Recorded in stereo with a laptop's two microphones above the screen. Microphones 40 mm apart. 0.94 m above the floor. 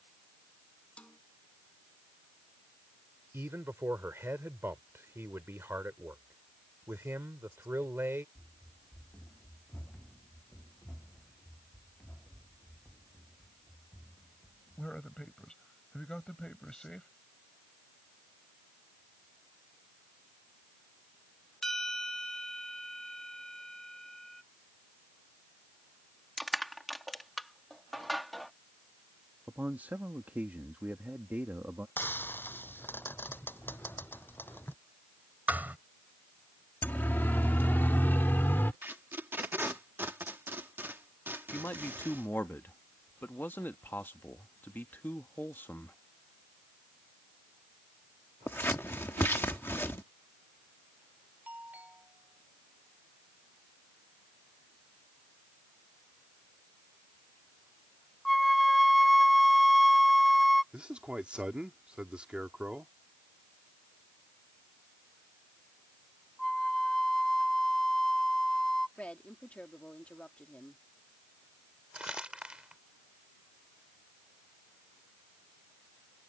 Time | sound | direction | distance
1.0 | a snare drum | 30° left (ahead or behind) | ?
3.3 | a man speaking | 85° right | ?
8.3 | running footsteps | 60° left (ahead or behind) | ?
14.8 | a man speaking | 20° left (ahead or behind) | ?
21.6 | a bell | 10° left (ahead or behind) | ?
26.4 | crushing | centre (ahead or behind) | ?
29.5 | a man speaking | 50° right (ahead or behind) | ?
32.0 | frying | 60° left (ahead or behind) | ?
35.5 | a thud | 45° right (ahead or behind) | ?
36.8 | a siren | 55° left (ahead or behind) | ?
38.8 | tape being pulled | 65° right (ahead or behind) | ?
41.5 | a man speaking | 55° left (ahead or behind) | ?
48.5 | scissors | 70° left (ahead or behind) | ?
51.5 | a doorbell | 45° right (ahead or behind) | ?
58.2 | a flute | centre (ahead or behind) | ?
60.7 | a man speaking | 25° right (ahead or behind) | ?
66.4 | a flute | 10° left (ahead or behind) | ?
69.0 | a woman speaking | 30° left (ahead or behind) | ?
71.9 | crumpling | 25° right (ahead or behind) | ?